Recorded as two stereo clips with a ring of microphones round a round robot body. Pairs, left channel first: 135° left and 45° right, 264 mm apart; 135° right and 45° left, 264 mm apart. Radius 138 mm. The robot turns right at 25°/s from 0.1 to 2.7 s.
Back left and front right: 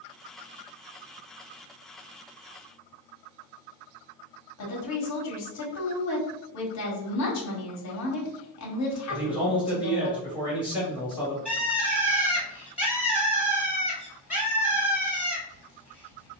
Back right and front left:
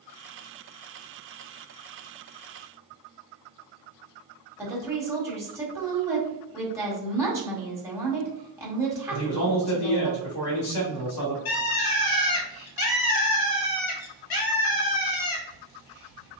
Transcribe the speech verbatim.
But the three soldiers took the money with, with as much money as they wanted and lived But he was happily almost at the together. edge before any sentinel saw the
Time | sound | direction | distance
4.6 | a woman speaking | 125° left | 1.7 m
9.1 | a man speaking | 130° right | 1.3 m
11.4 | a bird | 130° right | 1.5 m